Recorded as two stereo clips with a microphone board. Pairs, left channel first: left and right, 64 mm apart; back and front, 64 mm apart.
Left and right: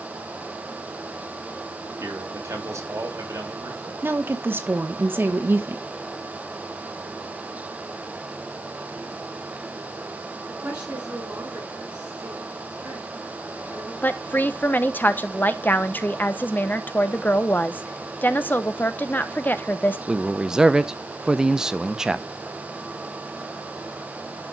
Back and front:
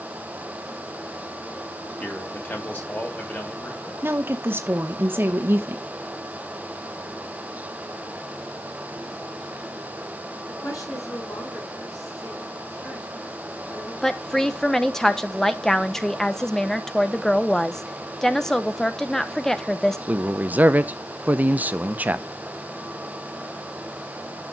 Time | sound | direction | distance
2.0 | a man speaking | 125° right | 2.5 m
4.0 | a woman speaking | 45° right | 1.1 m
10.5 | a woman speaking | 160° right | 9 m
14.0 | a woman speaking | 105° left | 0.7 m
20.1 | a man speaking | 20° right | 0.5 m